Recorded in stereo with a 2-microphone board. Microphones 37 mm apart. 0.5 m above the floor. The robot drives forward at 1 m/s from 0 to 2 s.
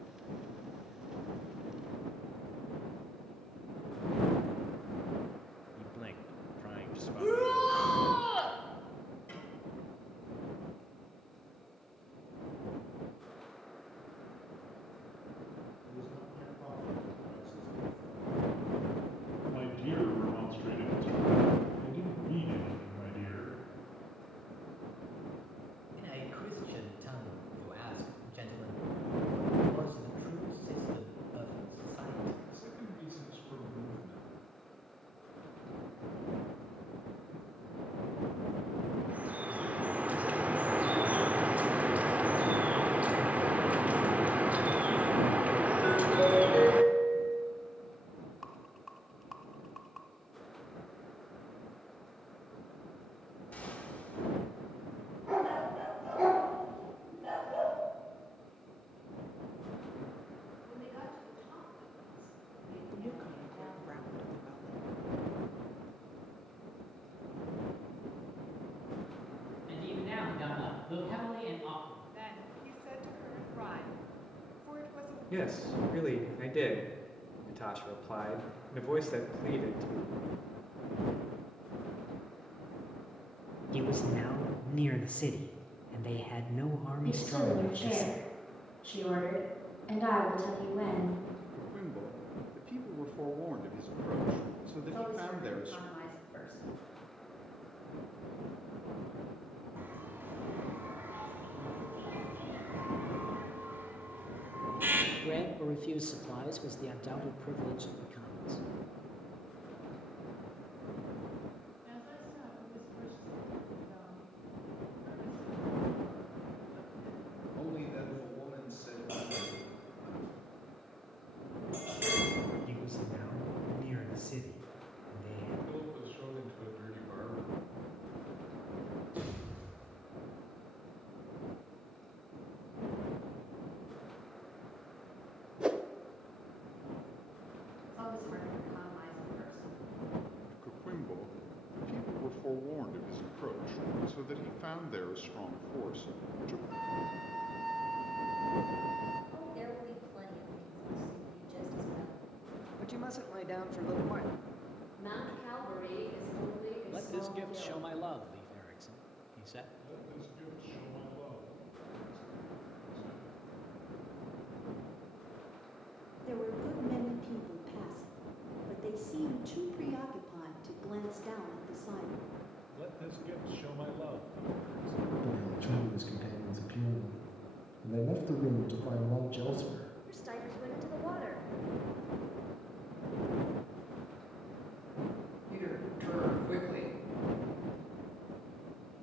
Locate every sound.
5.8 s a man speaking: 25° left (ahead or behind), 0.7 m
7.2 s a shout: 30° left (ahead or behind), 1.7 m
9.3 s a snare drum: 50° left (ahead or behind), 5 m
15.9 s a man speaking: 5° right (ahead or behind), 3.5 m
19.5 s a man speaking: 65° left (ahead or behind), 2.5 m
26.0 s a man speaking: 60° right (ahead or behind), 2.0 m
32.5 s a man speaking: 55° right (ahead or behind), 4 m
39.1 s dripping: 45° right (ahead or behind), 0.6 m
45.8 s a doorbell: 45° left (ahead or behind), 2.5 m
48.4 s a rattle: 5° left (ahead or behind), 1.2 m
53.5 s an explosion: 40° left (ahead or behind), 1.1 m
55.3 s a dog barking: 20° right (ahead or behind), 5 m
60.6 s a woman speaking: 45° right (ahead or behind), 4.5 m
62.9 s a woman speaking: centre (ahead or behind), 1.1 m
69.7 s a man speaking: 15° right (ahead or behind), 3 m
72.1 s a woman speaking: 40° right (ahead or behind), 1.6 m
75.3 s a man speaking: 25° left (ahead or behind), 1.2 m
83.7 s a man speaking: 35° left (ahead or behind), 1.2 m
87.0 s a woman speaking: 40° left (ahead or behind), 4 m
91.4 s a man speaking: 40° right (ahead or behind), 0.9 m
94.8 s a woman speaking: 55° left (ahead or behind), 2 m
99.8 s a bell: 70° right (ahead or behind), 1.4 m
105.1 s a man speaking: 30° left (ahead or behind), 1.1 m
111.8 s a woman speaking: 50° right (ahead or behind), 4 m
117.6 s a man speaking: 65° left (ahead or behind), 3.5 m
119.1 s a clink: 60° right (ahead or behind), 7 m
122.7 s a man speaking: 35° left (ahead or behind), 2.5 m
125.7 s a man speaking: 55° right (ahead or behind), 2.5 m
129.1 s a pop: 45° right (ahead or behind), 4 m
135.6 s a whoosh: 25° right (ahead or behind), 0.5 m
137.8 s a woman speaking: 45° right (ahead or behind), 5 m
140.5 s a man speaking: 35° left (ahead or behind), 0.8 m
146.7 s a flute: 10° right (ahead or behind), 1.0 m
149.3 s a woman speaking: 25° right (ahead or behind), 3 m
152.8 s a man speaking: 15° left (ahead or behind), 0.7 m
155.0 s a woman speaking: 60° left (ahead or behind), 2.5 m
156.9 s a man speaking: centre (ahead or behind), 0.9 m
159.8 s a man speaking: 25° left (ahead or behind), 3 m
166.3 s a woman speaking: 5° right (ahead or behind), 1.2 m
172.8 s a man speaking: 40° right (ahead or behind), 1.6 m
175.1 s a man speaking: 70° left (ahead or behind), 3 m
180.1 s a woman speaking: 5° left (ahead or behind), 2.0 m
185.5 s a man speaking: 60° right (ahead or behind), 4.5 m